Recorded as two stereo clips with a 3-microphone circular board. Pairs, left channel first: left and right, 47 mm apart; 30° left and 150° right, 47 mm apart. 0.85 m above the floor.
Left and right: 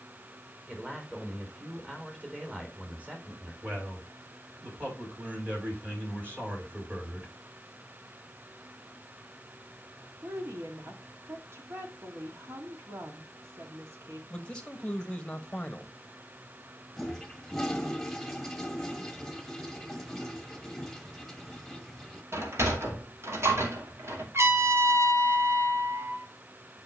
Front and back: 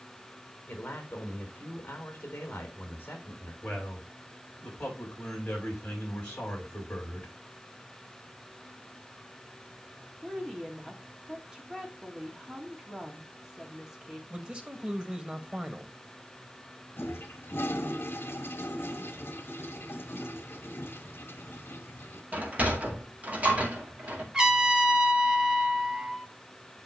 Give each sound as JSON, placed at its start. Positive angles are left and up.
{"t": 0.7, "sound": "a man speaking", "azimuth_deg": -25, "distance_m": 3.5}
{"t": 3.6, "sound": "a man speaking", "azimuth_deg": -35, "distance_m": 6.5}
{"t": 10.2, "sound": "a woman speaking", "azimuth_deg": -75, "distance_m": 1.7}
{"t": 14.3, "sound": "a man speaking", "azimuth_deg": 155, "distance_m": 1.3}
{"t": 17.0, "sound": "a toilet flushing", "azimuth_deg": 5, "distance_m": 1.3}
{"t": 22.3, "sound": "a sliding door", "azimuth_deg": -95, "distance_m": 2.0}
{"t": 24.3, "sound": "a trumpet", "azimuth_deg": -75, "distance_m": 1.3}